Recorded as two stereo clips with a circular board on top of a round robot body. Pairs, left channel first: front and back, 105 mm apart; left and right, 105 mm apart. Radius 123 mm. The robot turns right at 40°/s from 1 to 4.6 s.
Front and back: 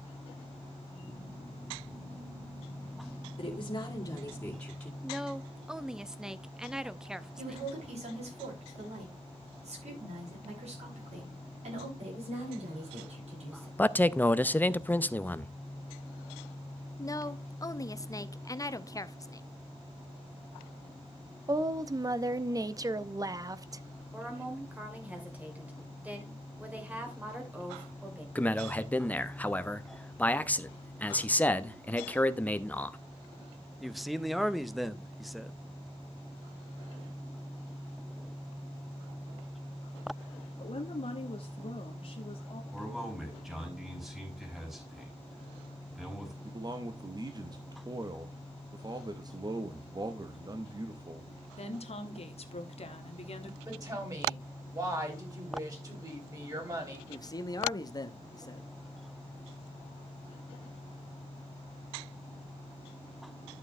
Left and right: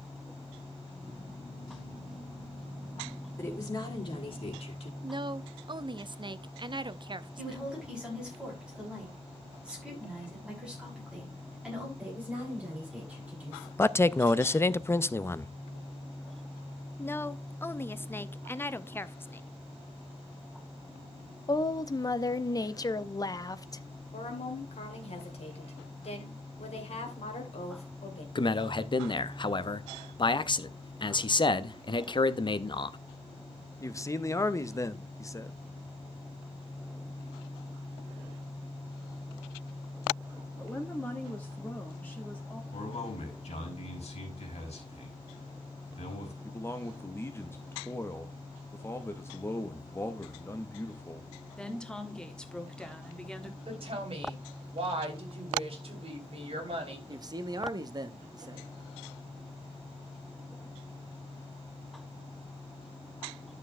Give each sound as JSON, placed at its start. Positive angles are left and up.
{"t": 3.4, "sound": "a woman speaking", "azimuth_deg": 30, "distance_m": 3.0}
{"t": 5.0, "sound": "a woman speaking", "azimuth_deg": -95, "distance_m": 0.7}
{"t": 7.4, "sound": "a woman speaking", "azimuth_deg": -170, "distance_m": 7.0}
{"t": 12.0, "sound": "a woman speaking", "azimuth_deg": -165, "distance_m": 8.0}
{"t": 13.8, "sound": "a man speaking", "azimuth_deg": 55, "distance_m": 0.6}
{"t": 17.0, "sound": "a woman speaking", "azimuth_deg": 35, "distance_m": 0.8}
{"t": 21.5, "sound": "a woman speaking", "azimuth_deg": 135, "distance_m": 0.8}
{"t": 24.1, "sound": "a woman speaking", "azimuth_deg": 105, "distance_m": 2.5}
{"t": 28.4, "sound": "a man speaking", "azimuth_deg": 70, "distance_m": 0.9}
{"t": 33.8, "sound": "a man speaking", "azimuth_deg": 90, "distance_m": 0.9}
{"t": 40.6, "sound": "a woman speaking", "azimuth_deg": 15, "distance_m": 1.3}
{"t": 42.7, "sound": "a man speaking", "azimuth_deg": 95, "distance_m": 5.0}
{"t": 46.4, "sound": "a man speaking", "azimuth_deg": 150, "distance_m": 1.0}
{"t": 51.6, "sound": "a woman speaking", "azimuth_deg": 10, "distance_m": 1.6}
{"t": 53.6, "sound": "a woman speaking", "azimuth_deg": -125, "distance_m": 3.5}
{"t": 57.1, "sound": "a man speaking", "azimuth_deg": -45, "distance_m": 0.9}